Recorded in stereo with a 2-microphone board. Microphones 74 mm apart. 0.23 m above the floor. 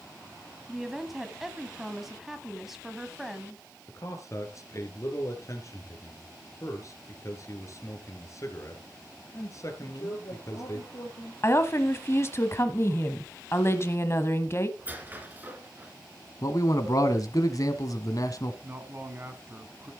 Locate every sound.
0.7 s a woman speaking: 5° right (ahead or behind), 1.2 m
3.9 s a man speaking: 45° left (ahead or behind), 3 m
9.8 s a woman speaking: 70° left (ahead or behind), 3.5 m
11.4 s a woman speaking: 35° left (ahead or behind), 1.1 m
14.8 s a squeak: 25° right (ahead or behind), 2.5 m
16.4 s a man speaking: 50° left (ahead or behind), 1.6 m
18.6 s a man speaking: 30° right (ahead or behind), 2 m